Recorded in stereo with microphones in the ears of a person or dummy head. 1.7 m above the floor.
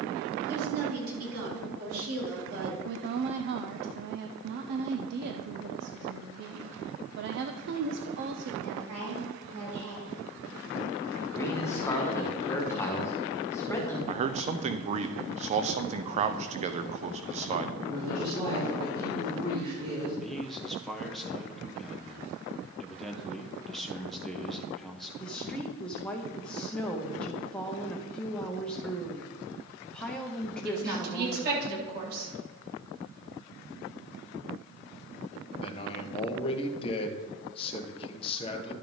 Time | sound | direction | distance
0.5 | a woman speaking | 55° right (ahead or behind) | 4 m
2.9 | a woman speaking | 50° right (ahead or behind) | 0.6 m
8.6 | a woman speaking | 70° right (ahead or behind) | 3.5 m
11.2 | a man speaking | 15° left (ahead or behind) | 1.5 m
14.1 | a man speaking | 30° right (ahead or behind) | 0.6 m
17.9 | a woman speaking | 50° right (ahead or behind) | 3 m
20.2 | a man speaking | centre (ahead or behind) | 1.2 m
25.2 | a woman speaking | 5° left (ahead or behind) | 0.8 m
30.6 | a woman speaking | 60° right (ahead or behind) | 4 m
35.6 | a man speaking | 25° left (ahead or behind) | 1.3 m